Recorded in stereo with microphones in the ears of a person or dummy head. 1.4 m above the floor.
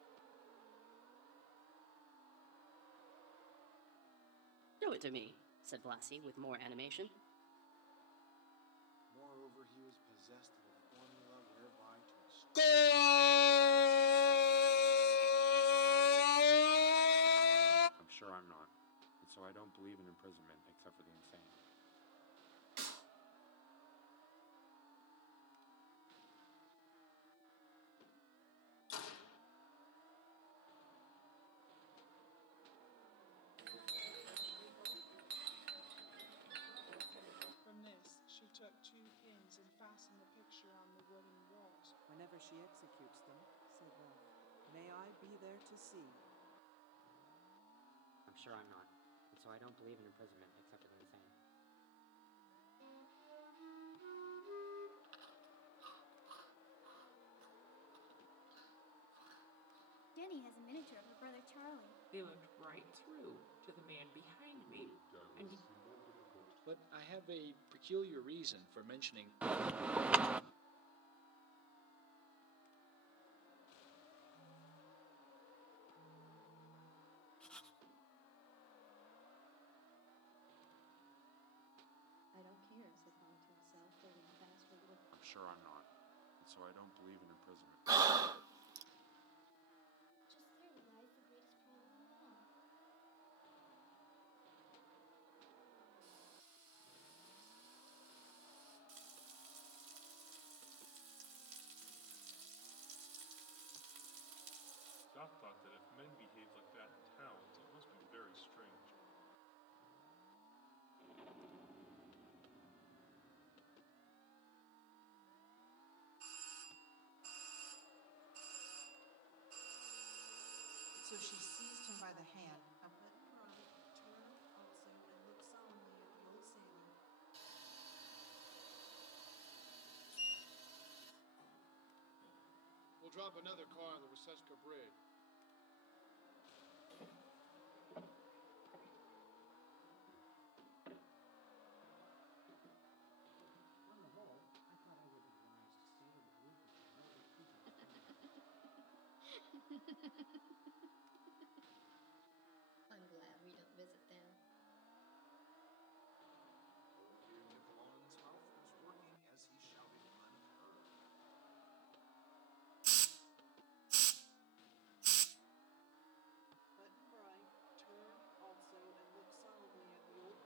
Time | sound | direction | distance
4.8 | a woman speaking | 45° right (ahead or behind) | 0.7 m
9.1 | a man speaking | 25° right (ahead or behind) | 2.0 m
12.6 | a shout | 50° left (ahead or behind) | 0.5 m
18.0 | a man speaking | 10° left (ahead or behind) | 0.7 m
22.8 | a clap | 55° right (ahead or behind) | 7 m
28.9 | a gunshot | 80° left | 1.5 m
33.6 | a clink | 40° right (ahead or behind) | 0.6 m
37.6 | a woman speaking | 20° left (ahead or behind) | 1.5 m
42.1 | a woman speaking | 45° right (ahead or behind) | 0.8 m
48.3 | a man speaking | 60° right (ahead or behind) | 0.8 m
52.8 | a flute | 55° right (ahead or behind) | 3.5 m
55.0 | chewing | 75° right (ahead or behind) | 9 m
60.2 | a woman speaking | 50° left (ahead or behind) | 0.9 m
62.1 | a woman speaking | 15° right (ahead or behind) | 3.5 m
64.5 | a man speaking | 5° left (ahead or behind) | 7.5 m
66.7 | a man speaking | 50° right (ahead or behind) | 1.1 m
69.4 | a bell | 5° right (ahead or behind) | 0.5 m
74.3 | a phone buzzing | 50° right (ahead or behind) | 3.5 m
77.4 | writing | 10° left (ahead or behind) | 1.1 m
82.3 | a woman speaking | 30° right (ahead or behind) | 1.9 m
85.1 | a man speaking | 85° right | 0.7 m
87.9 | breathing | 20° right (ahead or behind) | 0.8 m
90.3 | a woman speaking | 5° left (ahead or behind) | 9.5 m
96.0 | frying | 85° right | 9 m
98.9 | frying | 60° right (ahead or behind) | 2.5 m
105.1 | a man speaking | 5° left (ahead or behind) | 3.5 m
111.0 | an explosion | 5° right (ahead or behind) | 1.6 m
116.2 | a doorbell | 80° right | 4 m
121.0 | a woman speaking | 80° right | 3.5 m
123.0 | a woman speaking | 85° right | 5.5 m
127.3 | sawing | 35° right (ahead or behind) | 8.5 m
130.1 | a sliding door | 35° left (ahead or behind) | 0.7 m
133.0 | a man speaking | 40° right (ahead or behind) | 1.6 m
136.9 | footsteps | centre (ahead or behind) | 6.5 m
143.9 | a man speaking | 60° right (ahead or behind) | 4.5 m
147.7 | laughter | 70° right (ahead or behind) | 1.1 m
152.9 | a woman speaking | 35° right (ahead or behind) | 5 m
156.9 | a man speaking | 75° right (ahead or behind) | 4 m
162.8 | a hiss | 80° right | 0.5 m
166.8 | a woman speaking | 10° right (ahead or behind) | 3 m